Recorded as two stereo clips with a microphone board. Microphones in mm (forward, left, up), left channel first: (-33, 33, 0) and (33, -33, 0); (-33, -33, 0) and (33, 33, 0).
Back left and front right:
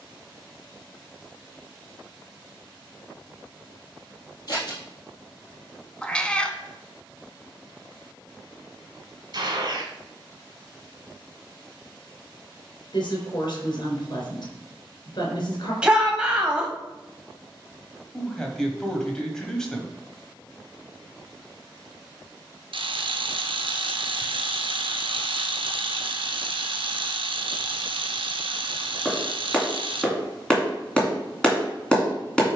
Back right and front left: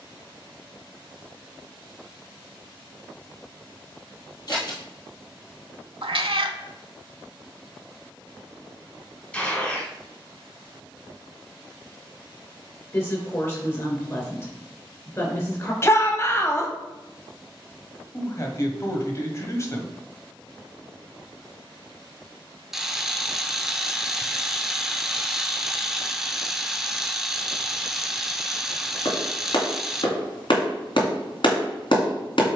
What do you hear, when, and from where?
4.5 s scissors: straight behind, 3 m
6.0 s a cat meowing: 55° left, 0.6 m
9.3 s a gunshot: 60° right, 1.9 m
12.9 s a woman speaking: 165° left, 3 m
15.8 s a shout: 115° right, 1.1 m
18.1 s a man speaking: 150° right, 1.4 m
22.7 s a camera shutter: 40° right, 0.7 m
29.1 s a clap: 145° right, 2.5 m